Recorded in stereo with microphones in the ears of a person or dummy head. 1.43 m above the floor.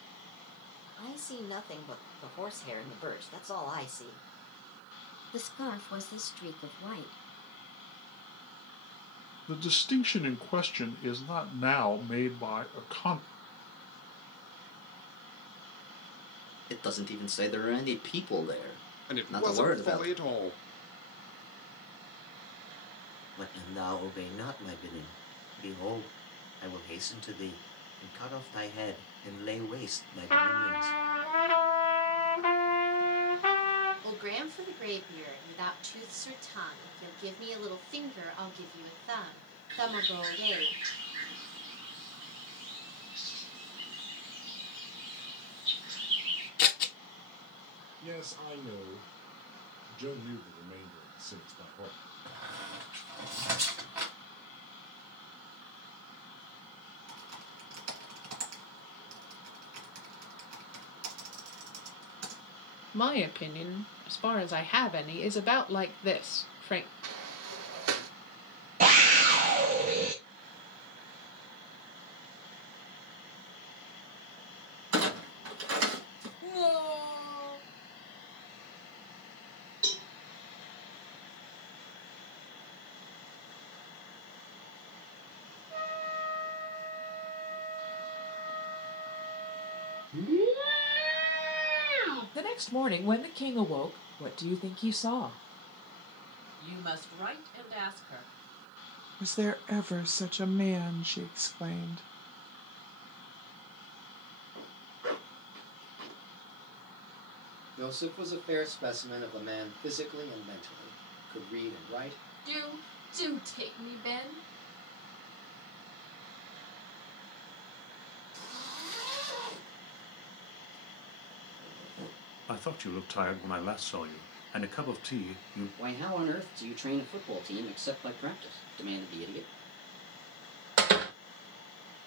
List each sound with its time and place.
1.0 s a man speaking: 30° left (ahead or behind), 1.1 m
5.3 s a woman speaking: 80° left, 1.0 m
9.5 s a man speaking: 30° left (ahead or behind), 0.6 m
16.7 s a man speaking: 60° left (ahead or behind), 1.1 m
19.1 s a man speaking: 40° left (ahead or behind), 0.6 m
23.4 s a man speaking: 85° left, 1.7 m
30.3 s a trumpet: 35° left (ahead or behind), 0.9 m
34.0 s a woman speaking: 65° right (ahead or behind), 1.2 m
39.7 s a bird: 25° right (ahead or behind), 1.8 m
46.6 s scissors: 55° left (ahead or behind), 0.9 m
48.0 s a man speaking: 25° right (ahead or behind), 1.3 m
52.2 s a squeak: 20° right (ahead or behind), 1.7 m
57.1 s typing on a keyboard: 80° right, 1.8 m
62.9 s a woman speaking: 45° left (ahead or behind), 1.0 m
67.0 s a sliding door: 80° right, 0.5 m
68.8 s a scream: 40° right (ahead or behind), 0.6 m
74.9 s a clunk: 80° right, 1.8 m
76.4 s a man speaking: 85° left, 0.7 m
79.8 s a cowbell: 25° right (ahead or behind), 1.7 m
85.7 s a trumpet: 10° right (ahead or behind), 1.3 m
90.1 s a scream: 50° right (ahead or behind), 2.5 m
92.3 s a woman speaking: 20° left (ahead or behind), 0.8 m
96.6 s a woman speaking: 45° right (ahead or behind), 2.5 m
99.2 s a woman speaking: 15° right (ahead or behind), 0.6 m
104.5 s a zipper: 70° right (ahead or behind), 1.8 m
107.8 s a man speaking: 50° right (ahead or behind), 1.9 m
112.5 s a woman speaking: 70° right (ahead or behind), 2.0 m
118.3 s a zipper: 45° right (ahead or behind), 2.5 m
122.5 s a man speaking: 75° left (ahead or behind), 0.9 m
125.8 s a man speaking: 35° right (ahead or behind), 2 m
130.8 s a door slam: 60° right (ahead or behind), 1.0 m